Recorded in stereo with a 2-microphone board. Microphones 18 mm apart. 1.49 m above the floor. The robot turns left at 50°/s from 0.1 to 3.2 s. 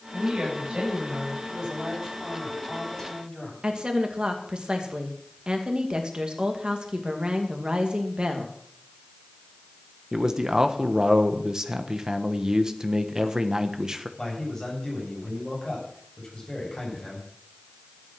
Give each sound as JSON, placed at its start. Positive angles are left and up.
{"t": 0.1, "sound": "a woman speaking", "azimuth_deg": -55, "distance_m": 6.5}
{"t": 1.5, "sound": "a woman speaking", "azimuth_deg": -115, "distance_m": 10.0}
{"t": 3.6, "sound": "a woman speaking", "side_deg": -50, "distance_m": 2.5}
{"t": 10.1, "sound": "a man speaking", "side_deg": -35, "distance_m": 1.4}
{"t": 14.2, "sound": "a man speaking", "side_deg": 25, "distance_m": 7.5}